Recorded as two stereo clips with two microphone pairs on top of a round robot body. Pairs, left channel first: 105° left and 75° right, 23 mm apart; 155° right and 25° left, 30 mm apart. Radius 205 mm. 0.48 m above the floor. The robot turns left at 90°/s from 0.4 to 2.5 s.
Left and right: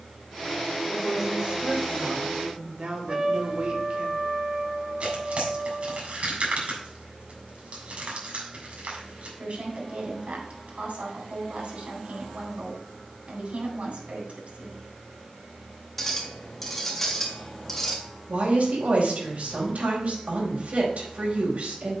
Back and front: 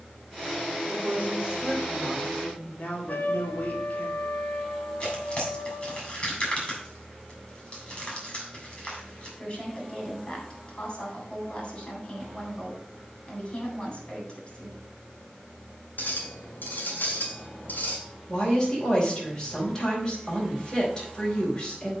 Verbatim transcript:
It was a swift rise, and now that no weight can Grushenka did, in fact, toss off a whole glass of champagne at one gulp, and became at once very tipsy. Why is the oyster sometimes unfit for use in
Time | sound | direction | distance
0.9 | a woman speaking | 30° left | 2.5 m
3.1 | a trumpet | 140° right | 1.9 m
5.0 | tearing paper | 95° right | 4 m
9.4 | a woman speaking | 95° right | 4 m
16.0 | a clink | 175° right | 2 m
18.3 | a woman speaking | 80° right | 4 m